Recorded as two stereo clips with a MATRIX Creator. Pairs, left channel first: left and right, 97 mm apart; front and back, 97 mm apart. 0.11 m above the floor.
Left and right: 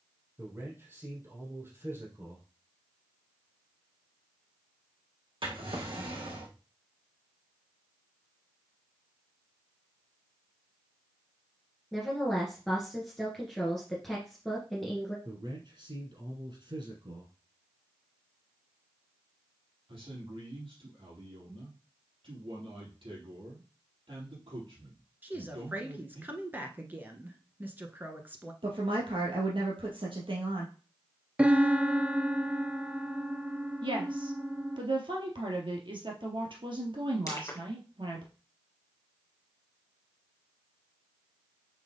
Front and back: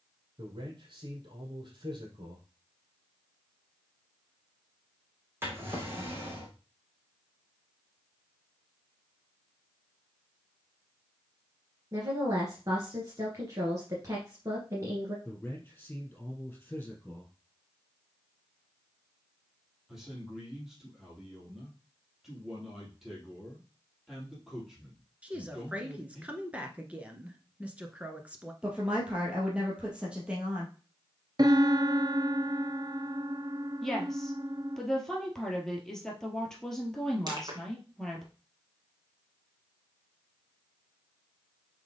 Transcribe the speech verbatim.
The wrench seemed almost physical. Nevertheless, Boston still controls the textbook in English. The wrench seemed almost physical. I send greetings to Aliona, to One-Eyed Tegor, and the coachman. She's And don't afraid let he's any- coming back again, Mister Crow explained. But for my part, I would never put such a thing on. Yes, but the funny part of it is that the watch wasn't going last night when I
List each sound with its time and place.
0.4 s a man speaking: 155° right, 3 m
5.4 s a drawer: 115° right, 3 m
11.9 s a woman speaking: 175° left, 1.8 m
15.2 s a man speaking: 70° right, 3.5 m
19.9 s a man speaking: 90° right, 3.5 m
25.2 s a woman speaking: 125° right, 1.2 m
28.6 s a woman speaking: 100° right, 2.5 m
31.4 s a piano: 160° right, 0.5 m
33.8 s a woman speaking: 85° right, 2 m
37.3 s crushing: 145° left, 2.5 m